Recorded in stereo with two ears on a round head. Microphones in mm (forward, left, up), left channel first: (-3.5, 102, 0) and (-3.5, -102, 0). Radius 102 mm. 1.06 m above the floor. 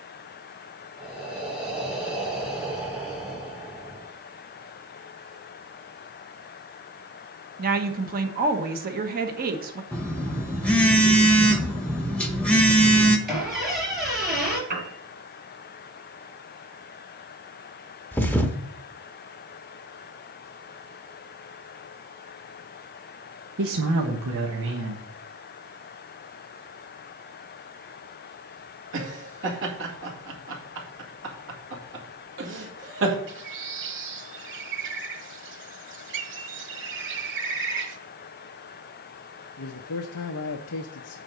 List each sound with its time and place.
1.0 s breathing: 5° right (ahead or behind), 2.5 m
7.6 s a woman speaking: 40° right (ahead or behind), 1.2 m
9.9 s a phone buzzing: 5° left (ahead or behind), 1.0 m
13.3 s a squeak: centre (ahead or behind), 3.5 m
14.7 s a piano: 40° right (ahead or behind), 2.5 m
18.1 s a thud: 10° left (ahead or behind), 0.8 m
23.6 s a man speaking: 60° right (ahead or behind), 1.3 m
28.9 s laughter: 55° right (ahead or behind), 2.5 m
33.3 s a bird: 50° right (ahead or behind), 1.4 m
39.6 s a man speaking: 65° left (ahead or behind), 0.7 m